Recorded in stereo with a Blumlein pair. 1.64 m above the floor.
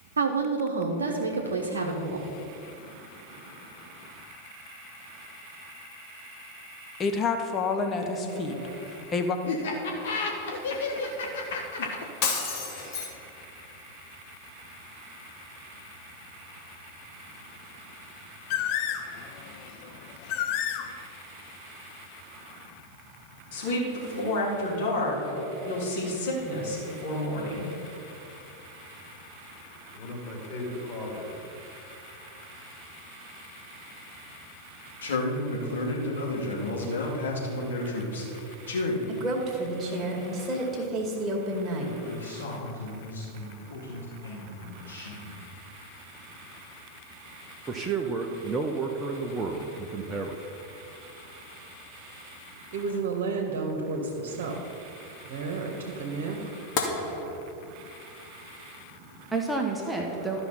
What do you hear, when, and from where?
0.2 s a woman speaking: 70° right, 1.0 m
7.0 s a woman speaking: 25° left, 1.2 m
9.4 s laughter: 60° left, 1.1 m
12.2 s breaking glass: 40° left, 2 m
18.5 s a bird: 45° left, 0.6 m
23.5 s a woman speaking: 50° left, 3.5 m
29.9 s a man speaking: 30° left, 3.5 m
35.0 s a man speaking: 65° left, 2.5 m
39.1 s a woman speaking: 20° right, 2.5 m
42.1 s a man speaking: 70° left, 3.5 m
47.7 s a man speaking: 15° right, 0.8 m
52.7 s a woman speaking: 50° right, 1.5 m
56.8 s tapping: 40° left, 2.5 m
59.3 s a woman speaking: 5° right, 1.1 m